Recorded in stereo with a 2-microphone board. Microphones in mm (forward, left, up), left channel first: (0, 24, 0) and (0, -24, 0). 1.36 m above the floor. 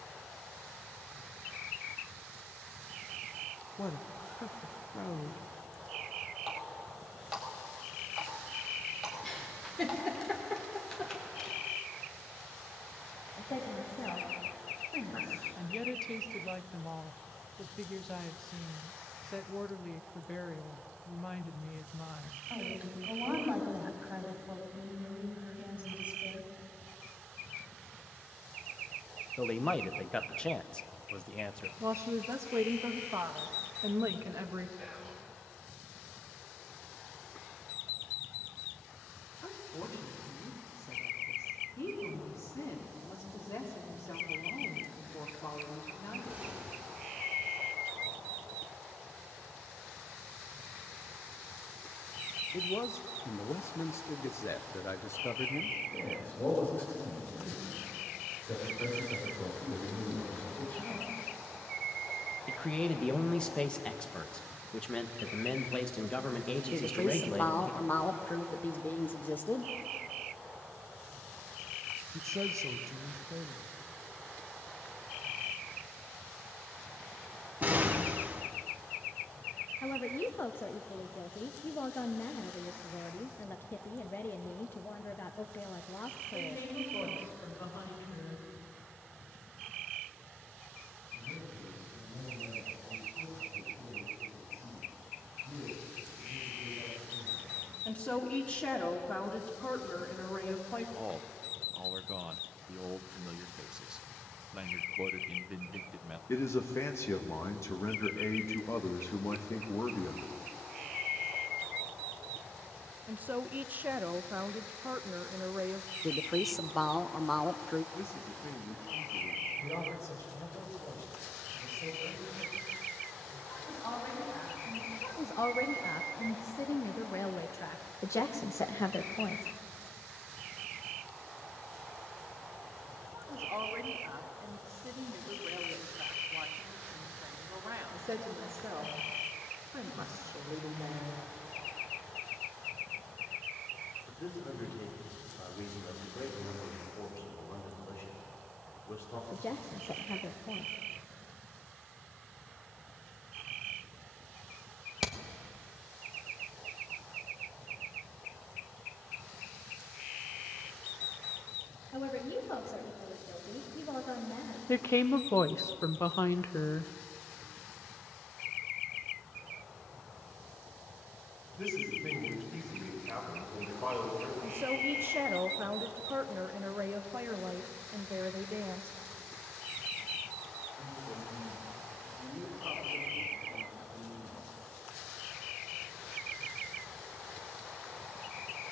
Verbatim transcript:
Waduh, tahu. I take it myself. Thanks. And yet it tasted like them all. The figures I had seen, set orderly for burial, reminded me of mine. Oh, you can go on like that, cried the poor queen, wringing her hands in despair. Well, they might if they got the chance, was the answer. While she was thus waiting for her father, and Link and Every Fair. Unfortunately, said Arthas, he whom we send must possess it himself alone before following it united. It was in the Westminster Gazette that I discovered him. Yes, what was the point of reading it? Such a precious epiphany as a new life of the child. It created the only space experts, which meant that the men placed in government agencies to regulate... Did Kamala prove that these beings existed? It says so to me clearly. However, you folks are equally guilty. You've all gone mad over your sorority and left Hippie and Reddy and me to wander about Oakdale like lost souls. They came for us from behind her. In any case, when another man only hopes to appear to succeed, this is a great opportunity. And so each shadow found its partner in a ray of light. All, all are gone. The old familiar faces. Lanyard quoted in vindictive method. It is a fancy of mine to render aid to others whom I think worthy of it. And so each shadow found its partner in a ray of... Did the priests of Baal or Mala prove... This is a thing which easily... We offered such marvelous worship. It was so very good. What was already up in, what was already up in the city near the railway track? The Jackson set have their point. Was already up and sitting near the railway track watching the tin train go round. I said to myself, I must surely be mad. But this undertaking, by reason of the great number of corps of the London militia, was thought... The Jackson set have their point. However, you folks are equally guilty. You've all gone mad. There came a voice from behind her. This is a thing which easily happens when defiled earth. And so each shadow found its partner in a ray of firelight, and there they danced. Until now, only a proposition has come happening now.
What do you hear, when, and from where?
3.8 s a woman speaking: 50° left (ahead or behind), 1.0 m
6.5 s a running tap: 5° right (ahead or behind), 4.5 m
9.2 s a giggle: 10° left (ahead or behind), 3.5 m
13.4 s a woman speaking: 75° left (ahead or behind), 3.5 m
15.6 s a woman speaking: 5° left (ahead or behind), 0.7 m
22.5 s a woman speaking: 30° right (ahead or behind), 4 m
29.4 s a man speaking: 15° left (ahead or behind), 0.8 m
31.8 s a woman speaking: 75° right (ahead or behind), 1.7 m
34.8 s whispering: centre (ahead or behind), 4.5 m
39.4 s a woman speaking: 85° left, 3.5 m
46.3 s an explosion: 30° right (ahead or behind), 3.5 m
52.5 s a man speaking: 65° left (ahead or behind), 0.9 m
55.9 s a man speaking: 35° left (ahead or behind), 5 m
62.5 s a man speaking: 20° left (ahead or behind), 1.4 m
66.7 s a woman speaking: 40° left (ahead or behind), 1.2 m
72.1 s a man speaking: 85° right, 0.9 m
77.6 s an explosion: 35° right (ahead or behind), 1.0 m
79.8 s a woman speaking: 50° left (ahead or behind), 1.0 m
86.3 s a woman speaking: 70° left (ahead or behind), 7 m
91.1 s a man speaking: 80° left, 9 m
97.8 s a woman speaking: 35° left (ahead or behind), 2.0 m
101.0 s a man speaking: 20° right (ahead or behind), 0.9 m
106.3 s a man speaking: 65° left (ahead or behind), 1.8 m
113.1 s a woman speaking: 35° right (ahead or behind), 0.8 m
116.0 s a woman speaking: 5° left (ahead or behind), 0.7 m
117.9 s a man speaking: 60° left (ahead or behind), 1.9 m
119.6 s a man speaking: 80° left, 6 m
123.5 s a woman speaking: 65° left (ahead or behind), 7.5 m
125.0 s a woman speaking: 75° left (ahead or behind), 1.1 m
128.0 s a woman speaking: 85° left, 1.4 m
133.1 s a woman speaking: 75° right (ahead or behind), 2 m
137.9 s a woman speaking: 85° right, 2.0 m
144.1 s a man speaking: 60° left (ahead or behind), 4 m
149.3 s a woman speaking: 50° left (ahead or behind), 1.3 m
155.0 s hammering: 10° right (ahead or behind), 1.2 m
161.9 s a woman speaking: 80° left, 3 m
164.7 s a woman speaking: 65° left (ahead or behind), 0.7 m
171.6 s a man speaking: 10° left (ahead or behind), 5.5 m
174.4 s a woman speaking: 50° right (ahead or behind), 1.4 m
180.8 s a man speaking: 80° left, 6 m
182.2 s a man speaking: 30° right (ahead or behind), 4 m